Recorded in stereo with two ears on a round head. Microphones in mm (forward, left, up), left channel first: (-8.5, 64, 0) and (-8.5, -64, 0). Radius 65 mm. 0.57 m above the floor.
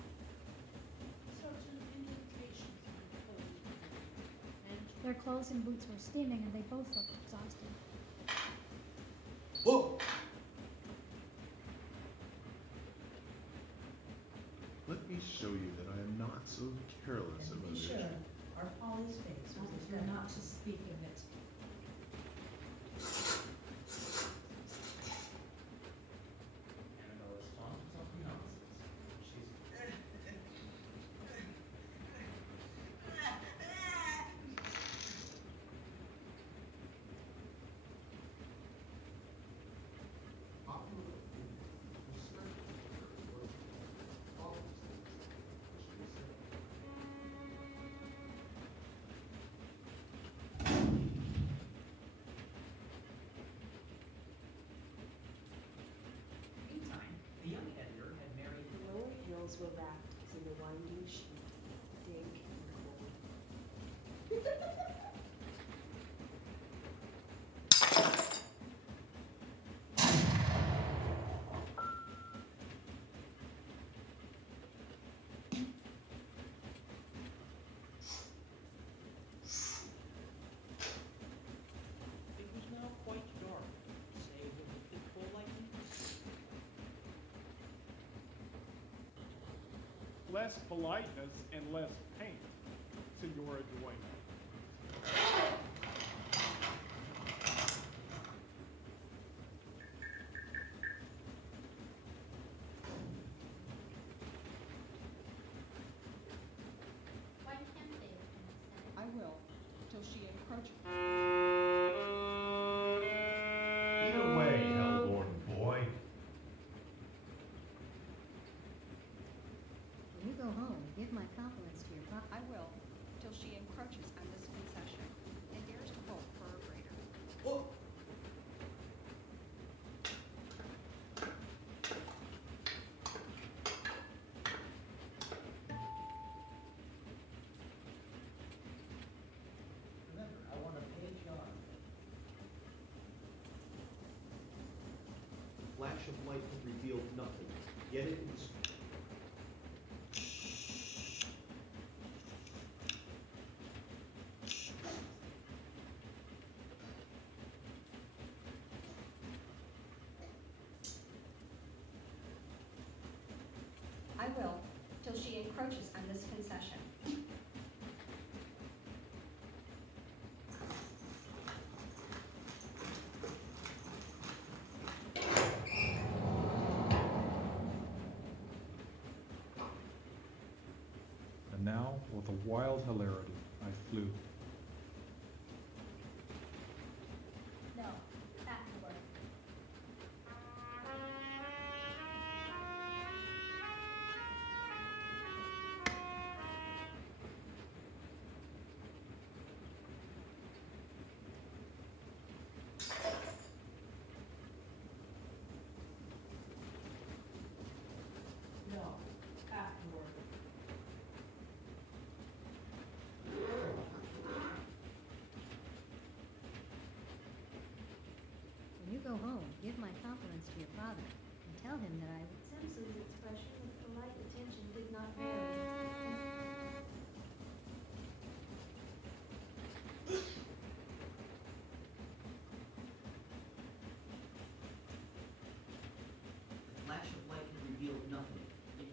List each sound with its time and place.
1.3 s a man speaking: 60° left (ahead or behind), 3 m; by 4.9 s 10° left (ahead or behind), 1.2 m
5.0 s a woman speaking: 20° right (ahead or behind), 0.6 m
6.9 s a camera shutter: 5° right (ahead or behind), 3 m
9.7 s a shout: 10° right (ahead or behind), 1.9 m
14.9 s a man speaking: 15° left (ahead or behind), 0.7 m
17.4 s a woman speaking: 60° right (ahead or behind), 1.8 m
19.6 s a woman speaking: 25° right (ahead or behind), 5.5 m
22.9 s writing: 25° left (ahead or behind), 1.6 m
27.0 s a man speaking: 10° left (ahead or behind), 3 m
29.7 s crying: 65° right (ahead or behind), 1.5 m
34.6 s a dropped coin: 80° left, 0.7 m
40.7 s a man speaking: 10° right (ahead or behind), 6 m
46.8 s a violin: 35° right (ahead or behind), 3 m
50.5 s a gunshot: 55° right (ahead or behind), 1.9 m
56.6 s a man speaking: 20° right (ahead or behind), 3.5 m
58.7 s a woman speaking: 30° right (ahead or behind), 1.5 m
64.3 s a giggle: 25° left (ahead or behind), 2 m
67.7 s breaking glass: 35° left (ahead or behind), 0.6 m
70.0 s an explosion: 30° right (ahead or behind), 1.1 m
71.8 s a piano: 20° left (ahead or behind), 0.7 m
75.5 s a snare drum: 45° right (ahead or behind), 1.2 m
78.0 s a whoosh: 30° left (ahead or behind), 2.5 m
80.8 s a clap: 55° left (ahead or behind), 2.5 m
82.4 s a man speaking: 50° left (ahead or behind), 1.2 m
85.8 s a dropped coin: 30° left (ahead or behind), 3.5 m
90.3 s a man speaking: 15° left (ahead or behind), 0.7 m
94.9 s a zipper: 50° right (ahead or behind), 1.8 m
99.8 s tapping: 30° right (ahead or behind), 3.5 m
102.7 s a gunshot: 20° right (ahead or behind), 1.5 m
107.4 s a woman speaking: 5° left (ahead or behind), 4 m
109.0 s a woman speaking: 25° right (ahead or behind), 0.8 m
110.8 s a violin: 15° left (ahead or behind), 1.3 m
114.0 s a man speaking: 10° left (ahead or behind), 2.5 m
120.1 s a woman speaking: 20° right (ahead or behind), 0.9 m
122.3 s a woman speaking: 10° right (ahead or behind), 0.9 m
127.4 s a shout: 35° left (ahead or behind), 2 m
130.0 s chopping: 30° right (ahead or behind), 2 m
135.7 s a guitar: 55° left (ahead or behind), 1.0 m
140.1 s a man speaking: 25° left (ahead or behind), 3.5 m
145.6 s a man speaking: 5° right (ahead or behind), 1.6 m
148.6 s a camera shutter: 50° left (ahead or behind), 0.6 m
154.8 s cutlery clinking: 5° left (ahead or behind), 4.5 m
160.8 s cutlery clinking: 50° right (ahead or behind), 2.5 m
164.2 s a woman speaking: 15° right (ahead or behind), 2.5 m
167.1 s a snare drum: 30° right (ahead or behind), 2.0 m
170.5 s a rattle: 20° right (ahead or behind), 1.4 m
175.2 s a sliding door: 40° left (ahead or behind), 3 m
181.5 s a man speaking: 20° right (ahead or behind), 0.7 m
187.7 s a woman speaking: 15° right (ahead or behind), 2.5 m
190.2 s a trumpet: 20° right (ahead or behind), 3 m
195.9 s a clap: centre (ahead or behind), 0.7 m
202.8 s breaking glass: 20° left (ahead or behind), 3.5 m
208.7 s a woman speaking: 35° right (ahead or behind), 3.5 m
213.2 s a zipper: 30° right (ahead or behind), 2.5 m
218.8 s a woman speaking: 10° left (ahead or behind), 0.6 m
222.4 s a woman speaking: 15° left (ahead or behind), 2.5 m
225.2 s a violin: 5° left (ahead or behind), 0.7 m
230.1 s a sneeze: 45° right (ahead or behind), 1.3 m
236.7 s a man speaking: 5° right (ahead or behind), 6 m